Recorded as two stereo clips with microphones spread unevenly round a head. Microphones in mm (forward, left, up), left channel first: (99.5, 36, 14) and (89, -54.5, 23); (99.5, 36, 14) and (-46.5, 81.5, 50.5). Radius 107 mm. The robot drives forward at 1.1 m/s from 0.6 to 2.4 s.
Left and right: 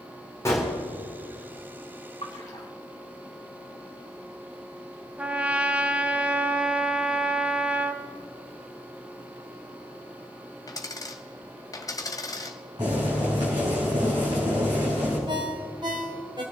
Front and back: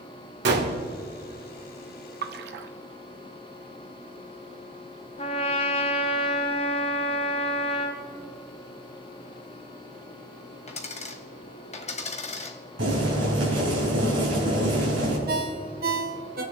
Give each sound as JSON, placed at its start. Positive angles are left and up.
{"t": 0.5, "sound": "a gunshot", "azimuth_deg": 155, "distance_m": 2.0}
{"t": 2.2, "sound": "a splash", "azimuth_deg": 145, "distance_m": 0.8}
{"t": 5.2, "sound": "a trumpet", "azimuth_deg": -65, "distance_m": 0.8}
{"t": 10.7, "sound": "a dropped coin", "azimuth_deg": 35, "distance_m": 1.4}
{"t": 12.8, "sound": "boiling", "azimuth_deg": -165, "distance_m": 4.0}
{"t": 15.3, "sound": "a ringtone", "azimuth_deg": -160, "distance_m": 1.2}